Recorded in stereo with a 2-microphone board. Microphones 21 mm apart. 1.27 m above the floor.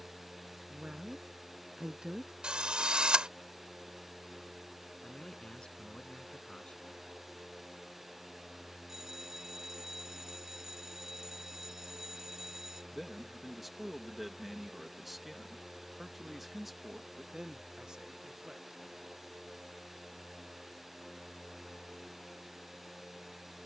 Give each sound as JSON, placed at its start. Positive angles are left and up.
{"t": 0.7, "sound": "a woman speaking", "side_deg": -35}
{"t": 2.4, "sound": "a drill", "side_deg": -45}
{"t": 5.0, "sound": "a man speaking", "side_deg": 40}
{"t": 8.9, "sound": "a bell", "side_deg": -20}
{"t": 12.9, "sound": "a man speaking", "side_deg": -5}
{"t": 17.3, "sound": "a man speaking", "side_deg": -30}